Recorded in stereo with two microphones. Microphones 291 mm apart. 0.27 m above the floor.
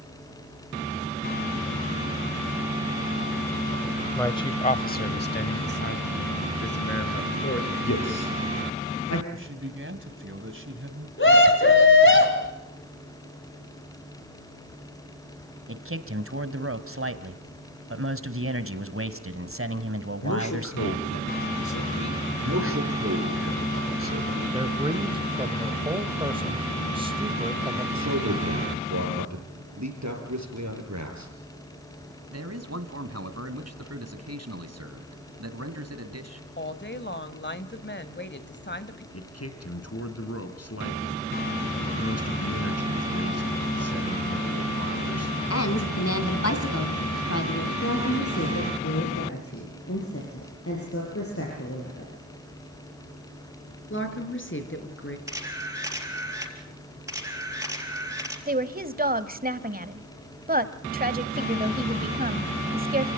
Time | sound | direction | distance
4.2 | a man speaking | 5° left (ahead or behind) | 0.9 m
7.8 | a man speaking | 60° left (ahead or behind) | 6 m
9.3 | a man speaking | 40° right (ahead or behind) | 2 m
11.2 | a scream | 40° left (ahead or behind) | 2 m
15.7 | a man speaking | 45° right (ahead or behind) | 1.5 m
20.2 | a man speaking | 70° left (ahead or behind) | 4.5 m
22.4 | a man speaking | 45° right (ahead or behind) | 5.5 m
24.5 | a man speaking | 15° right (ahead or behind) | 1.4 m
27.9 | a man speaking | 70° right (ahead or behind) | 5.5 m
32.3 | a man speaking | 60° right (ahead or behind) | 1.8 m
36.6 | a woman speaking | 40° left (ahead or behind) | 1.3 m
39.1 | a man speaking | 55° left (ahead or behind) | 2.5 m
45.5 | a woman speaking | 55° left (ahead or behind) | 3 m
47.8 | a woman speaking | 50° left (ahead or behind) | 6 m
53.9 | a woman speaking | 45° left (ahead or behind) | 4 m
55.3 | a camera shutter | 10° right (ahead or behind) | 4 m
58.5 | a woman speaking | 30° right (ahead or behind) | 1.3 m